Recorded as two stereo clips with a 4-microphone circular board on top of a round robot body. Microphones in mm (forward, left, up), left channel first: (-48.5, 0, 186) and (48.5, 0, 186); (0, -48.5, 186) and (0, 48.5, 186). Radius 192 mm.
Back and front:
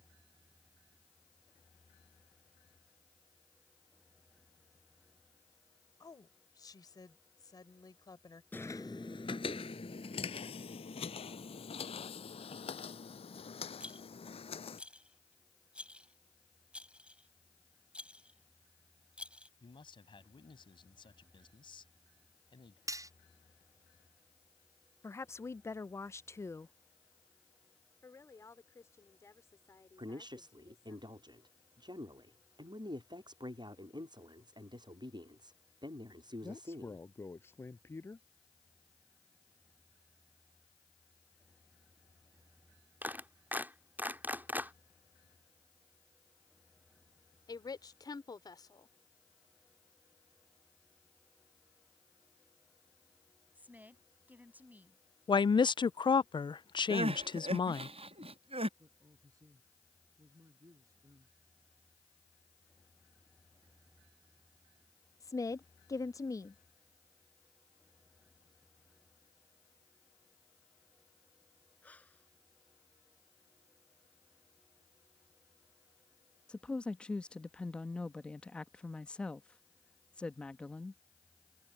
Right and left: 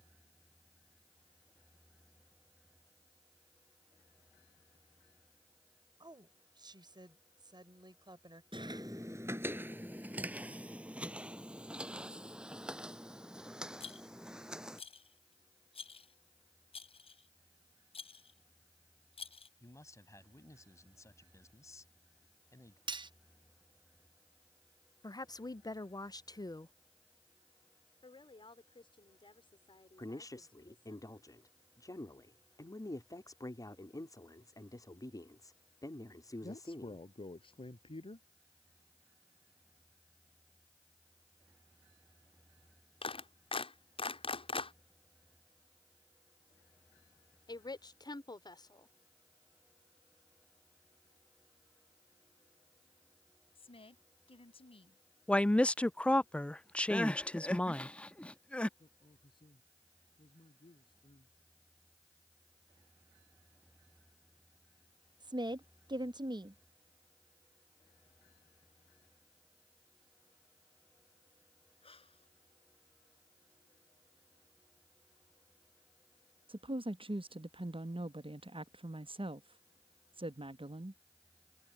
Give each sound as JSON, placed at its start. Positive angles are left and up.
{"t": 6.0, "sound": "a woman speaking", "azimuth_deg": 130}
{"t": 8.5, "sound": "footsteps", "azimuth_deg": 110}
{"t": 13.8, "sound": "a rattle", "azimuth_deg": -80}
{"t": 19.6, "sound": "a man speaking", "azimuth_deg": -150}
{"t": 22.9, "sound": "cutlery clinking", "azimuth_deg": 55}
{"t": 25.0, "sound": "a woman speaking", "azimuth_deg": -125}
{"t": 28.0, "sound": "a woman speaking", "azimuth_deg": -120}
{"t": 30.0, "sound": "a woman speaking", "azimuth_deg": -40}
{"t": 36.4, "sound": "a man speaking", "azimuth_deg": -115}
{"t": 43.0, "sound": "a clap", "azimuth_deg": -70}
{"t": 47.5, "sound": "a woman speaking", "azimuth_deg": -135}
{"t": 53.5, "sound": "a woman speaking", "azimuth_deg": -75}
{"t": 55.3, "sound": "a woman speaking", "azimuth_deg": -165}
{"t": 56.9, "sound": "crying", "azimuth_deg": -10}
{"t": 58.8, "sound": "a man speaking", "azimuth_deg": -55}
{"t": 65.2, "sound": "a woman speaking", "azimuth_deg": 125}
{"t": 71.8, "sound": "breathing", "azimuth_deg": -105}
{"t": 76.5, "sound": "a woman speaking", "azimuth_deg": 100}